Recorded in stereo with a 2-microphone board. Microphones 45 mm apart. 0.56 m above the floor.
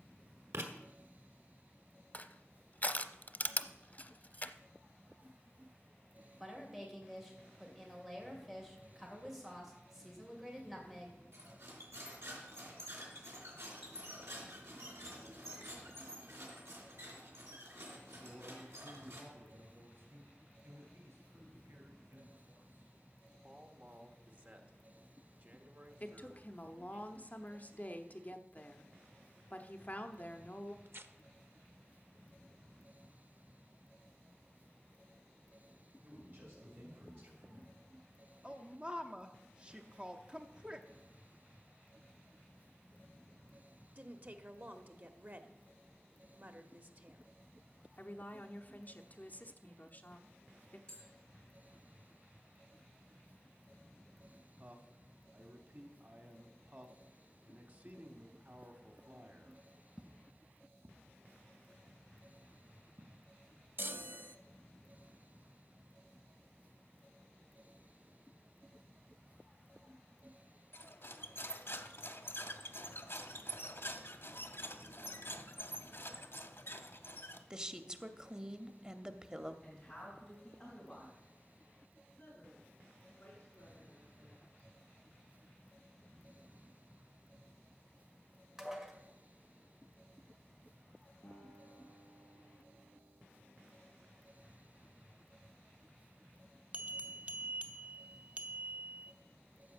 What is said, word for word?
Butter a baking dish, put in a layer of fish, cover with sauce, season with grated nutmeg. It took him a long summer's day to get there, but he found there no... Just looking for Mister Freeman. Oh, Mama, she called. Come quick. Didn't take her long to get ready, muttered Miss Terry. I rely on your friendship to assist me, Beauchamp. If... Puff, I repeat, I am Puff, an exceedingly powerful flyer. The sheets were clean and the pillow. And how could it be otherwise?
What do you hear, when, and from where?
0.5 s writing: 75° right (ahead or behind), 1.4 m
2.1 s crushing: 40° left (ahead or behind), 0.6 m
6.4 s a woman speaking: 5° right (ahead or behind), 3 m
11.3 s cutlery clinking: 75° right (ahead or behind), 3.5 m
18.2 s a man speaking: 65° right (ahead or behind), 4.5 m
23.4 s a man speaking: 35° right (ahead or behind), 1.3 m
26.0 s a woman speaking: 40° left (ahead or behind), 0.8 m
30.9 s tearing paper: 60° right (ahead or behind), 0.6 m
36.0 s a man speaking: 50° right (ahead or behind), 5 m
38.4 s a woman speaking: 20° right (ahead or behind), 0.9 m
44.0 s a woman speaking: 40° right (ahead or behind), 1.0 m
48.0 s a woman speaking: 40° left (ahead or behind), 0.9 m
50.9 s tapping: 20° left (ahead or behind), 5.5 m
54.6 s a man speaking: 40° right (ahead or behind), 1.4 m
60.0 s footsteps: 10° right (ahead or behind), 0.9 m; by 63.2 s 65° right (ahead or behind), 3 m
63.8 s a chime: 55° right (ahead or behind), 0.6 m
70.7 s cutlery clinking: 60° left (ahead or behind), 0.9 m
77.5 s a woman speaking: 15° right (ahead or behind), 0.7 m
79.6 s a man speaking: 15° left (ahead or behind), 4.5 m
82.2 s a woman speaking: 30° left (ahead or behind), 6.5 m
88.6 s dishes clattering: 10° right (ahead or behind), 1.6 m
91.2 s a guitar: 75° left (ahead or behind), 4.5 m
96.7 s a bell: 25° right (ahead or behind), 0.8 m